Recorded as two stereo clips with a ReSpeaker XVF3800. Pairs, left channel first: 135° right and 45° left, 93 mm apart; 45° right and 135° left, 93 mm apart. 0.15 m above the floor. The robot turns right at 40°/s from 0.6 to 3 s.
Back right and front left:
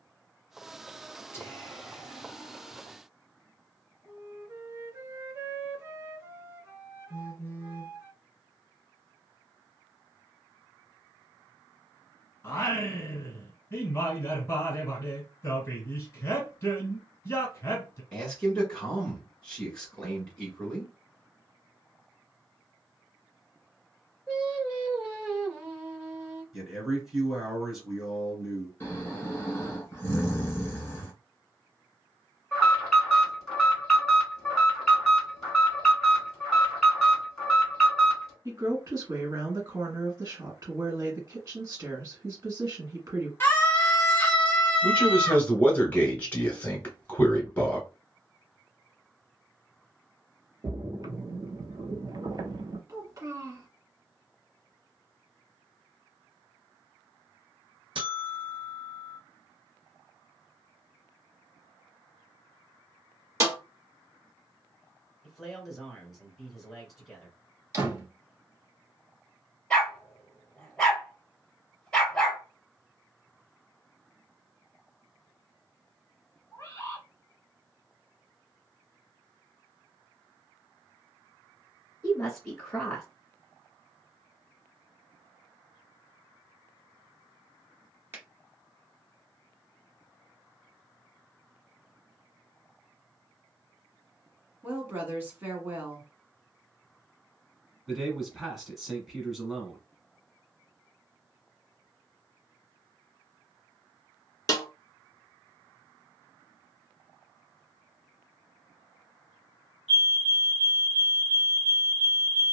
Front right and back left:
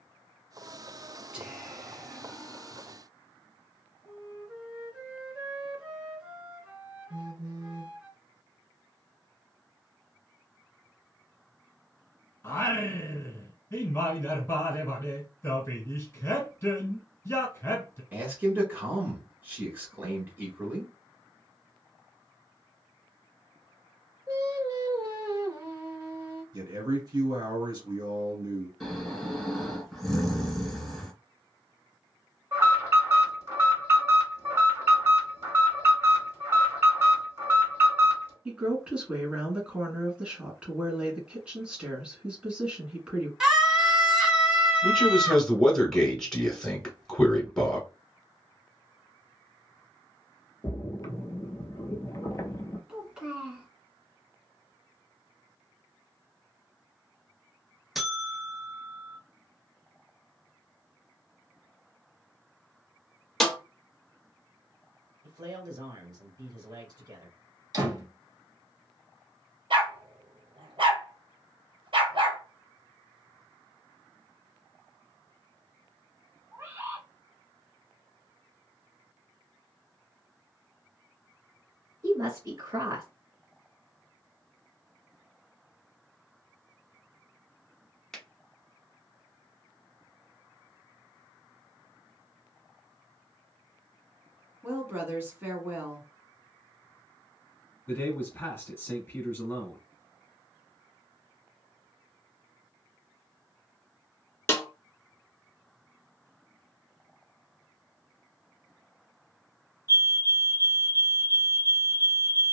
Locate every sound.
1.3 s whispering: 155° right, 1.2 m; by 2.9 s 95° right, 1.2 m
4.0 s a flute: 75° left, 1.9 m
7.1 s a phone buzzing: 170° left, 0.8 m
12.4 s singing: 90° right, 1.2 m
18.1 s a man speaking: 160° left, 1.3 m
24.3 s singing: 120° left, 1.9 m
26.5 s a man speaking: 130° left, 1.9 m
28.8 s snoring: 130° right, 1.6 m
32.5 s an alarm: 140° left, 2 m
38.5 s a woman speaking: 65° left, 1.6 m
43.4 s a scream: 150° right, 1.0 m
44.8 s a man speaking: 110° right, 1.3 m
50.6 s a splash: 5° left, 0.5 m
52.9 s a child speaking: 60° left, 1.5 m
58.0 s a buzzer: 45° left, 0.9 m
63.4 s a snare drum: 35° left, 1.2 m
65.2 s a man speaking: 135° left, 1.7 m
67.7 s a door slam: 100° left, 1.9 m
69.7 s a dog barking: 145° left, 1.5 m
76.5 s a bird: 175° right, 1.1 m
82.0 s a woman speaking: 145° left, 1.5 m
88.1 s a finger snap: 35° left, 1.3 m
94.6 s a woman speaking: 90° left, 1.2 m
97.9 s a man speaking: 40° right, 1.3 m
104.5 s a snare drum: 95° right, 0.6 m
109.9 s a fire alarm: 125° left, 2.5 m